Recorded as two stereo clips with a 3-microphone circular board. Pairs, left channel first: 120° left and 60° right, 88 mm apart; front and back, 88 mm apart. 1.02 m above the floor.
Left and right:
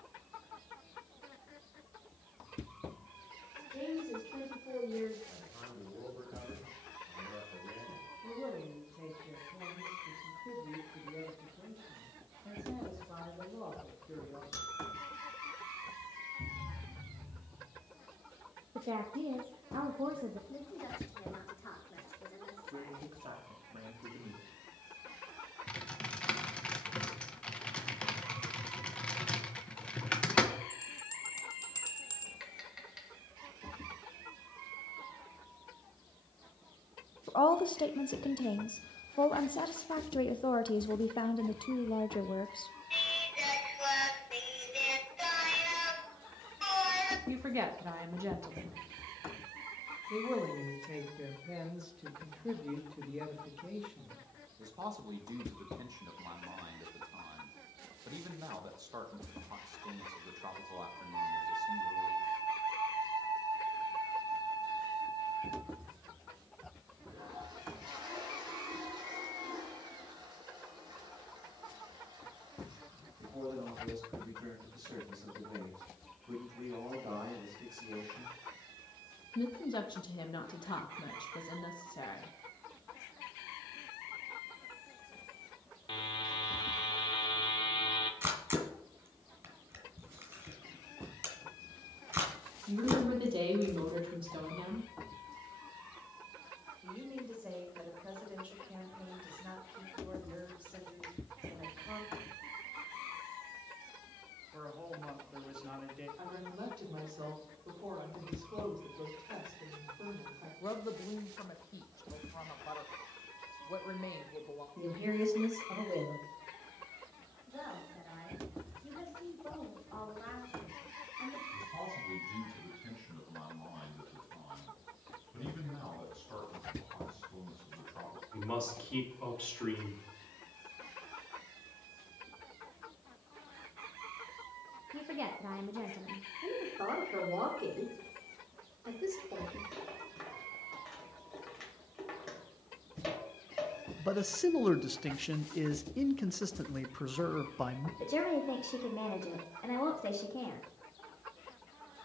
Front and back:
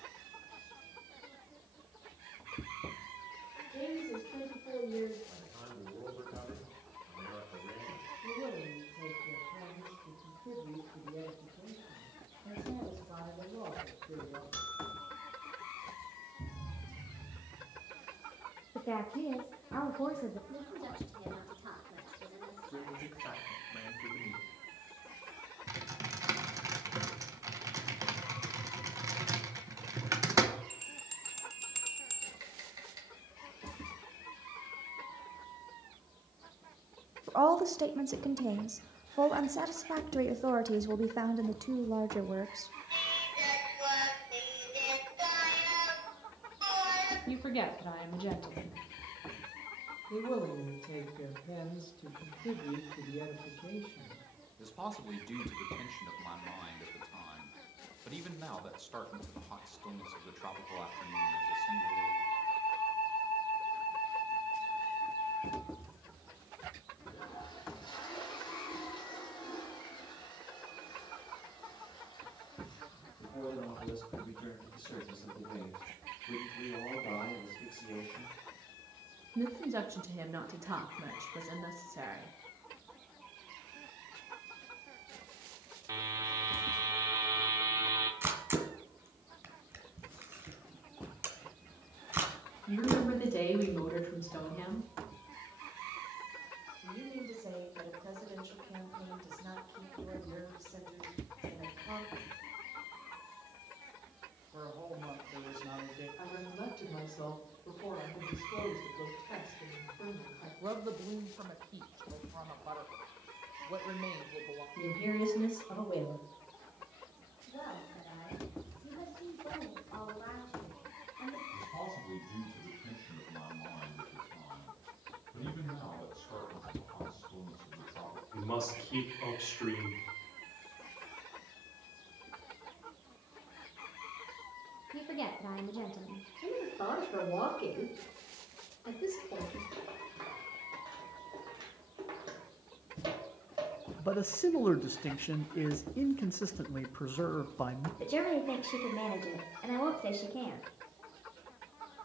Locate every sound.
3.7 s a woman speaking: 50° left, 3 m
5.3 s a man speaking: 130° right, 4.5 m
8.2 s a man speaking: 145° right, 2.0 m
14.5 s a buzzer: 65° left, 2.5 m
16.4 s a thud: 30° right, 2.5 m
18.8 s a woman speaking: 60° right, 1.0 m
20.5 s a woman speaking: 175° left, 2.5 m
22.4 s a man speaking: 80° right, 1.8 m
25.7 s typing on a keyboard: 170° right, 0.9 m
30.7 s a bell: 90° left, 1.4 m
32.4 s tapping: 145° right, 1.7 m
37.3 s a woman speaking: 135° left, 0.6 m
42.9 s singing: 145° right, 1.6 m
47.3 s a woman speaking: 5° right, 1.3 m
50.1 s a man speaking: 20° left, 1.6 m
54.6 s a man speaking: 90° right, 1.3 m
61.1 s a flute: 25° right, 3.5 m
67.1 s a toilet flushing: 25° right, 4 m
73.2 s a man speaking: 20° right, 4 m
79.3 s a woman speaking: 130° left, 1.1 m
85.9 s a buzzer: 135° left, 1.0 m
88.2 s a camera shutter: 120° right, 2.0 m
92.7 s a woman speaking: 60° right, 2 m
96.8 s a woman speaking: 135° right, 4 m
101.0 s a finger snap: 155° right, 1.8 m
104.5 s a man speaking: 140° right, 1.7 m
106.2 s a woman speaking: 25° right, 3 m
110.6 s a woman speaking: 155° left, 1.0 m
114.8 s a woman speaking: 10° right, 2 m
117.5 s a woman speaking: 25° left, 5.5 m
121.5 s a man speaking: 40° left, 5.5 m
128.3 s a man speaking: 45° left, 3 m
134.9 s a woman speaking: 5° right, 1.0 m
136.4 s a woman speaking: 20° right, 2.5 m
139.7 s a rattle: 150° right, 3 m
144.0 s a man speaking: 30° left, 0.5 m
148.0 s a woman speaking: 65° left, 2 m